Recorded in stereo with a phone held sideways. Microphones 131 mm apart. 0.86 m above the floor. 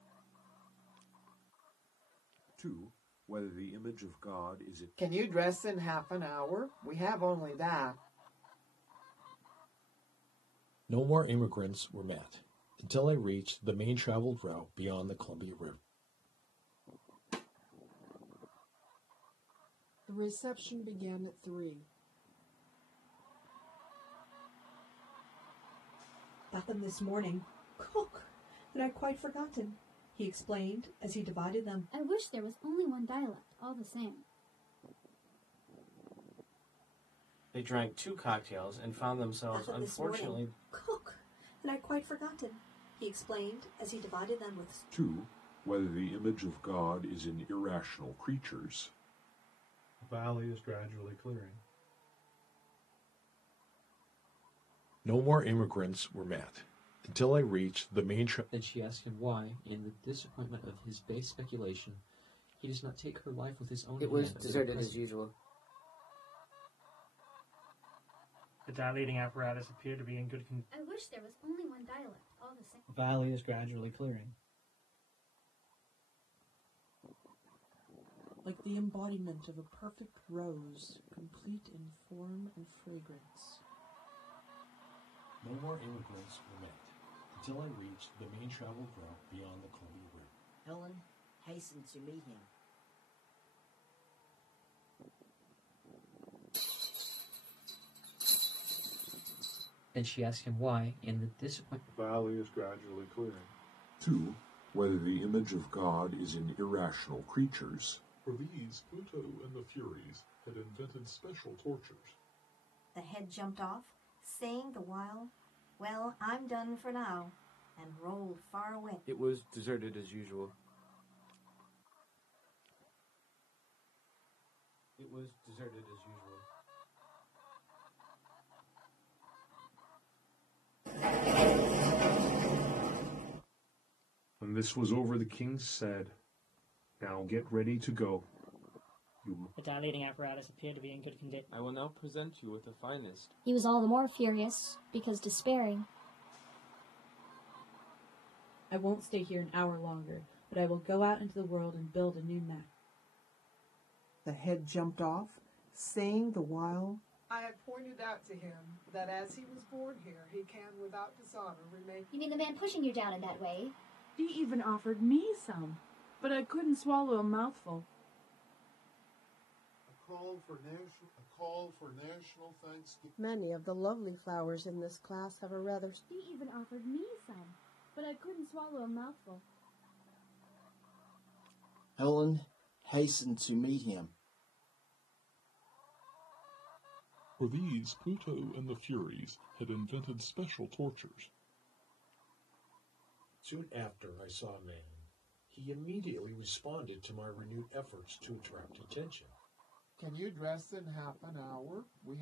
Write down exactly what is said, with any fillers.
two. Whether the image of God is it. Can you dress in half an hour? We have only that. No more immigrants were met until I reached the main traveled route beyond the Columbia River. The reception began at three. Got them this morning. Cook! And I'd quite forgotten, he explained as he divided them. I wish there was only one dialect, all the same. They drank two cocktails and found themselves, unfortunately... Cook! And I'd quite forgotten, he explained as he divided them with... two. Whether the image of God is in irrational creatures. The valley is gradually clearing. No more immigrants were met until I reached the main tra- Then she asked him why, in the disappointment of his base speculation, he does not take her life with his own It was deserted as usual. The dilating apparatus appeared to be in good condition. I wish there was only one dialect, all the same. The valley is gradually clearing. Like the embodiment of a perfect rose, complete in form and fragrance. No more immigrants were met until I reached the main traveled route beyond the Columbia River. Helen hastened to meet him. Then she asked him why, in the disappointment... The valley is gradually clearing. two. Whether the image of God is in irrational creatures. For these, Pluto and the Furies had invented special tortures. The head jumped off, saying the while, "Well, I'm done for now," and rolled far away. It was deserted as usual. It was deserted as usual. When this was over, the king said, "Now get ready to go." You... The dilating apparatus appeared to be in good condition. I will now present you with the finest. He was all the more furious, because despairing. I won't stay here an hour longer, but I will go out into the world and build a new map. The head jumped off, saying the while, "I had pointed out to him that as he was born here, he can, without dishonor, remain..." You mean the man pushing you down in that way? He even offered me some, but I couldn't swallow a mouthful. A call for national, a call for national thanksgiving. Many of the lovely flowers in this class have a rather... He even offered me some, but I couldn't swallow a mouthful. Helen hastened to meet him. For these, Pluto and the Furies had invented special tortures. Soon after I saw a man. He immediately responded to my renewed efforts to attract attention. Can you dress in half an hour? We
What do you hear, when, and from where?
2.6 s a man speaking: 20° right (ahead or behind), 1.0 m
5.0 s a woman speaking: 20° right (ahead or behind), 1.4 m
10.9 s a man speaking: 45° right (ahead or behind), 0.6 m
17.3 s a snare drum: 5° left (ahead or behind), 3 m
20.1 s a woman speaking: 40° right (ahead or behind), 0.9 m
26.5 s a woman speaking: 55° left (ahead or behind), 1.2 m
31.9 s a woman speaking: 35° right (ahead or behind), 0.8 m
37.5 s a man speaking: 10° right (ahead or behind), 1.8 m
39.5 s a woman speaking: 30° left (ahead or behind), 2 m
44.9 s a man speaking: 5° left (ahead or behind), 1.4 m
50.0 s a man speaking: 5° right (ahead or behind), 1.7 m
55.0 s a man speaking: 5° left (ahead or behind), 0.5 m
58.5 s a man speaking: 40° right (ahead or behind), 1.2 m
64.0 s a man speaking: 30° left (ahead or behind), 0.7 m
68.7 s a man speaking: 10° right (ahead or behind), 1.9 m
70.7 s a woman speaking: centre (ahead or behind), 3 m
72.9 s a man speaking: 60° right (ahead or behind), 1.2 m
78.5 s a woman speaking: 40° right (ahead or behind), 1.0 m
85.4 s a man speaking: 50° left (ahead or behind), 1.5 m
90.7 s a man speaking: 5° right (ahead or behind), 1.4 m
96.5 s a rattle: 35° right (ahead or behind), 1.5 m
100.0 s a man speaking: centre (ahead or behind), 1.5 m
101.9 s a man speaking: 15° left (ahead or behind), 2 m
104.0 s a man speaking: 30° right (ahead or behind), 0.9 m
108.3 s a man speaking: 30° left (ahead or behind), 2 m
113.0 s a woman speaking: centre (ahead or behind), 2.5 m
119.1 s a man speaking: 15° right (ahead or behind), 0.5 m
125.0 s a man speaking: 5° left (ahead or behind), 2 m
130.9 s a sliding door: 85° right, 0.6 m
134.4 s a man speaking: 10° left (ahead or behind), 0.7 m
139.6 s a man speaking: 50° left (ahead or behind), 0.6 m
141.5 s a man speaking: 40° left (ahead or behind), 0.6 m
143.5 s a woman speaking: 40° right (ahead or behind), 0.6 m
148.7 s a woman speaking: 60° left (ahead or behind), 1.0 m
154.3 s a woman speaking: 20° left (ahead or behind), 0.7 m
157.3 s a woman speaking: 10° right (ahead or behind), 2 m
162.1 s a woman speaking: 40° left (ahead or behind), 1.8 m
164.2 s a woman speaking: centre (ahead or behind), 1.1 m
169.9 s a man speaking: 20° left (ahead or behind), 2.5 m
171.2 s a man speaking: 40° left (ahead or behind), 1.7 m
173.2 s a woman speaking: 30° left (ahead or behind), 0.6 m
176.1 s a woman speaking: 35° left (ahead or behind), 0.5 m
182.0 s a man speaking: 35° left (ahead or behind), 0.9 m
187.4 s a man speaking: 55° right (ahead or behind), 0.6 m
193.4 s a man speaking: 50° right (ahead or behind), 1.5 m
200.0 s a woman speaking: 30° right (ahead or behind), 0.8 m